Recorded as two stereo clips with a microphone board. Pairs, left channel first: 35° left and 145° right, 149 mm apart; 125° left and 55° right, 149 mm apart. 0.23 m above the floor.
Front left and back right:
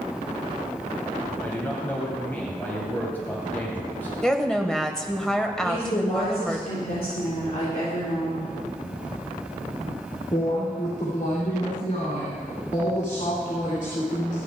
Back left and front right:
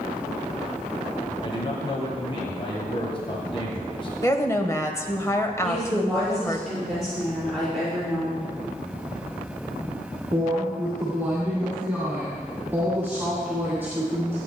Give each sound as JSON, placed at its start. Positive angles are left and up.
{"t": 1.4, "sound": "a man speaking", "azimuth_deg": 105, "distance_m": 1.9}
{"t": 4.2, "sound": "a woman speaking", "azimuth_deg": 110, "distance_m": 1.1}
{"t": 5.6, "sound": "a woman speaking", "azimuth_deg": 35, "distance_m": 6.0}
{"t": 10.3, "sound": "a woman speaking", "azimuth_deg": 20, "distance_m": 3.0}